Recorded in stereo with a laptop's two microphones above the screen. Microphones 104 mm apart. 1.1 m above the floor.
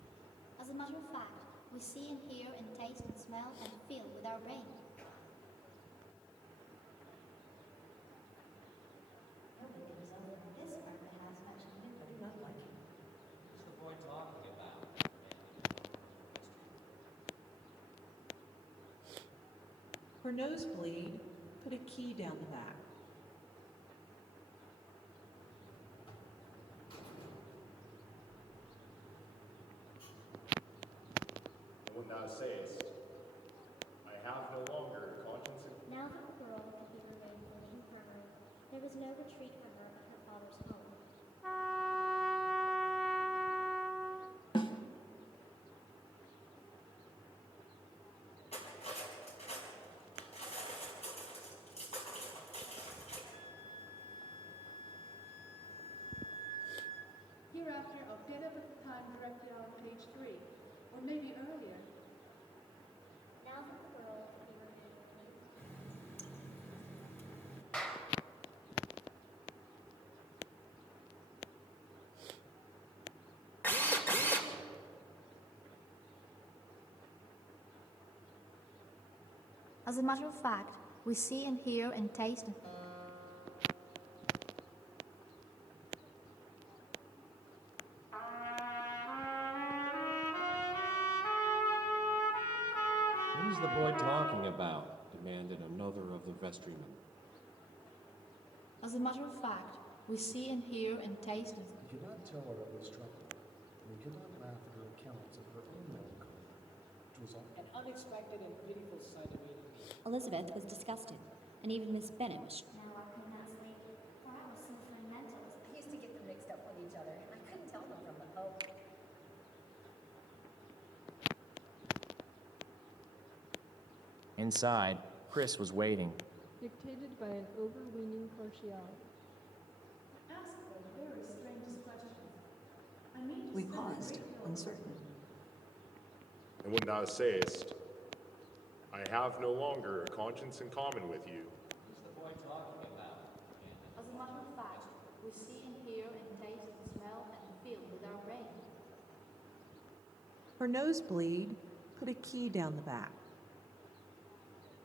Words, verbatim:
As a matter of fact, we see and hear and taste and smell and feel with our brain. Nobody knows other than this part that has much of anybody not like him. What's the boy talking about? For nosebleed, put a key down the back. And when thou sayest, I have no longer conscience in... Now that the girl could be remained living for her, there was no retreat for her at her father's home. Hereafter, I'll get up at the time directly on page three, or maybe earlier. Now that the girl could be removed. As a matter of fact, we see and hear and taste and What is the boy talking about? Demanded another of the vestrymen. As a matter of fact, we see and hear and taste and... He could not tell her of his trouble, and he could not laugh at her accounts of her own melancholy. It was all... An unexpected and pitiful sight awaited me. Elizabeth was disgusted, and even Miss Bennet was... Now I could not sleep, for I was suffering mentally. I used to get them mixed up with each other, and I couldn't tell them from the hope. Inside, Chris was waiting. Dictated by an overweening partiality. Ask the very strangest questions. I mean we paused, uncertain. And when thou sayest, I have no longer a conscience in common with you. What's the boy talking about? As a matter of fact, we see and hear and taste and smell and feel with our brain. For nosebleed, put a key down the back.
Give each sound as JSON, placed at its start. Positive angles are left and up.
{"t": 0.6, "sound": "a woman speaking", "side_deg": 80, "distance_m": 2.0}
{"t": 5.0, "sound": "a whoosh", "side_deg": 15, "distance_m": 6.5}
{"t": 9.6, "sound": "a woman speaking", "side_deg": 75, "distance_m": 7.5}
{"t": 12.0, "sound": "a man speaking", "side_deg": 35, "distance_m": 4.5}
{"t": 13.4, "sound": "a man speaking", "side_deg": 70, "distance_m": 6.0}
{"t": 20.2, "sound": "a woman speaking", "side_deg": 75, "distance_m": 2.5}
{"t": 25.2, "sound": "a buzzer", "side_deg": 55, "distance_m": 2.5}
{"t": 31.9, "sound": "a man speaking", "side_deg": 60, "distance_m": 6.0}
{"t": 35.9, "sound": "a woman speaking", "side_deg": 80, "distance_m": 2.0}
{"t": 41.4, "sound": "a trumpet", "side_deg": 0, "distance_m": 0.6}
{"t": 44.5, "sound": "a snare drum", "side_deg": 50, "distance_m": 1.3}
{"t": 48.5, "sound": "cutlery clinking", "side_deg": 85, "distance_m": 5.0}
{"t": 53.3, "sound": "a flute", "side_deg": 80, "distance_m": 5.5}
{"t": 57.5, "sound": "a woman speaking", "side_deg": 40, "distance_m": 2.5}
{"t": 63.4, "sound": "a woman speaking", "side_deg": 80, "distance_m": 4.5}
{"t": 65.6, "sound": "a running tap", "side_deg": 20, "distance_m": 1.2}
{"t": 67.7, "sound": "a clap", "side_deg": 15, "distance_m": 4.5}
{"t": 73.6, "sound": "a drill", "side_deg": 20, "distance_m": 2.5}
{"t": 79.9, "sound": "a woman speaking", "side_deg": 25, "distance_m": 0.5}
{"t": 82.6, "sound": "a guitar", "side_deg": 85, "distance_m": 4.5}
{"t": 88.1, "sound": "a trumpet", "side_deg": 30, "distance_m": 4.0}
{"t": 93.3, "sound": "a man speaking", "side_deg": -50, "distance_m": 0.7}
{"t": 98.8, "sound": "a woman speaking", "side_deg": 80, "distance_m": 1.5}
{"t": 101.8, "sound": "a man speaking", "side_deg": -5, "distance_m": 2.5}
{"t": 107.5, "sound": "a man speaking", "side_deg": 65, "distance_m": 2.5}
{"t": 110.0, "sound": "a woman speaking", "side_deg": -75, "distance_m": 1.0}
{"t": 112.7, "sound": "a woman speaking", "side_deg": 80, "distance_m": 7.5}
{"t": 115.6, "sound": "a woman speaking", "side_deg": 20, "distance_m": 6.5}
{"t": 118.6, "sound": "a finger snap", "side_deg": -40, "distance_m": 0.7}
{"t": 124.4, "sound": "a man speaking", "side_deg": -40, "distance_m": 0.5}
{"t": 126.6, "sound": "a woman speaking", "side_deg": -5, "distance_m": 0.8}
{"t": 130.1, "sound": "a woman speaking", "side_deg": 35, "distance_m": 7.5}
{"t": 133.5, "sound": "a woman speaking", "side_deg": 35, "distance_m": 1.3}
{"t": 136.6, "sound": "a man speaking", "side_deg": 0, "distance_m": 0.9}
{"t": 141.8, "sound": "a man speaking", "side_deg": 75, "distance_m": 6.5}
{"t": 144.0, "sound": "a woman speaking", "side_deg": 20, "distance_m": 3.5}
{"t": 150.6, "sound": "a woman speaking", "side_deg": -30, "distance_m": 0.8}